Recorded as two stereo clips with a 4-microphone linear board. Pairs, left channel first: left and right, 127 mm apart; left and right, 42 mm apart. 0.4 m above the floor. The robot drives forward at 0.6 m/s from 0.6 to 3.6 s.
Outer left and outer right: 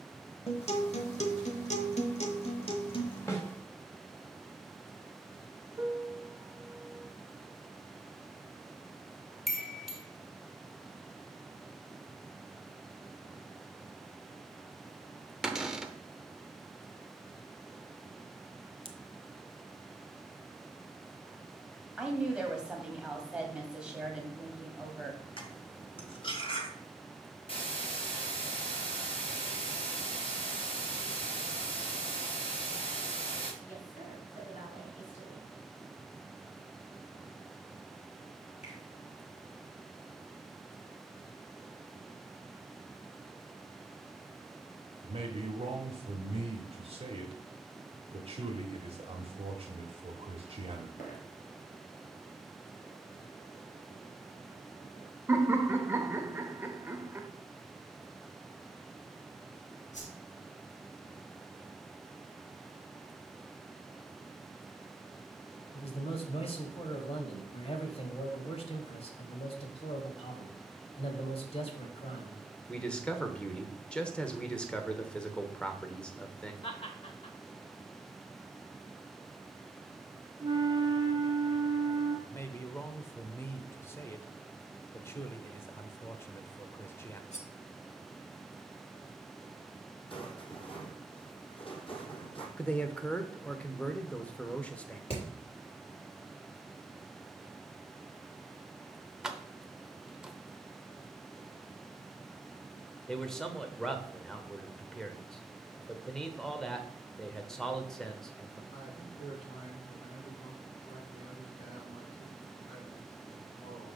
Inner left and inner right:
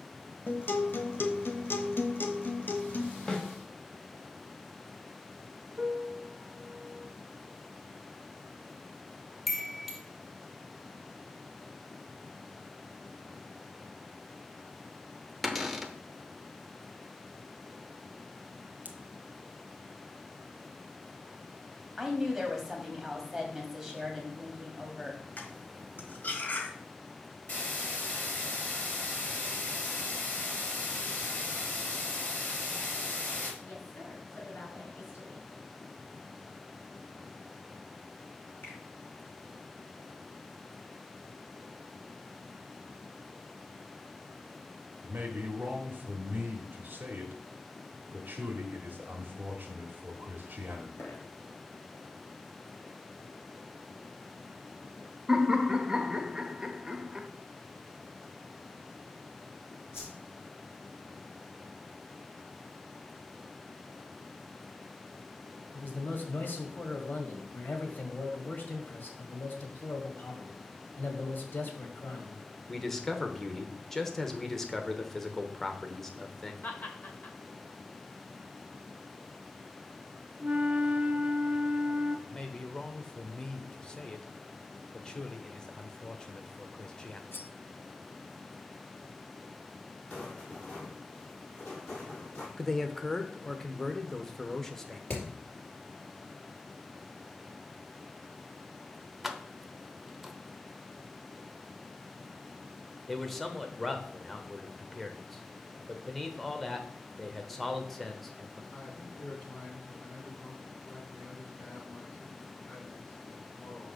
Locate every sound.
0.5 s a guitar: 50° left (ahead or behind), 1.1 m; by 3.2 s 40° left (ahead or behind), 1.4 m
3.3 s a snare drum: 20° left (ahead or behind), 2.0 m; by 3.5 s 25° left (ahead or behind), 1.9 m
5.8 s a piano: 20° right (ahead or behind), 0.7 m
9.5 s a chime: centre (ahead or behind), 1.4 m
15.4 s a cupboard door: 5° right (ahead or behind), 0.9 m
18.9 s a pop: 45° right (ahead or behind), 1.1 m
22.0 s a woman speaking: 10° right (ahead or behind), 2.5 m
25.4 s cutlery clinking: 45° left (ahead or behind), 1.4 m
27.5 s a hiss: 45° left (ahead or behind), 4 m
33.6 s a woman speaking: 75° left (ahead or behind), 5 m
38.6 s a finger snap: 60° left (ahead or behind), 3 m
45.0 s a man speaking: 45° right (ahead or behind), 1.4 m
51.0 s a dropped coin: 85° left, 2.5 m
55.3 s laughter: 15° right (ahead or behind), 1.1 m
59.9 s a whoosh: 75° left (ahead or behind), 4.5 m
65.7 s a man speaking: 50° left (ahead or behind), 1.9 m
72.7 s a man speaking: 10° left (ahead or behind), 1.1 m
76.6 s laughter: 45° left (ahead or behind), 1.7 m
80.4 s a flute: 35° right (ahead or behind), 1.1 m
82.3 s a man speaking: 20° left (ahead or behind), 1.0 m
87.3 s cutlery clinking: 60° left (ahead or behind), 1.0 m
90.1 s a rattle: 45° left (ahead or behind), 3.5 m
92.6 s a man speaking: 10° left (ahead or behind), 0.9 m
95.1 s hammering: 50° left (ahead or behind), 3.5 m
99.2 s keys jangling: 5° right (ahead or behind), 0.8 m
103.1 s a man speaking: 5° left (ahead or behind), 1.1 m
108.7 s a man speaking: 60° left (ahead or behind), 4 m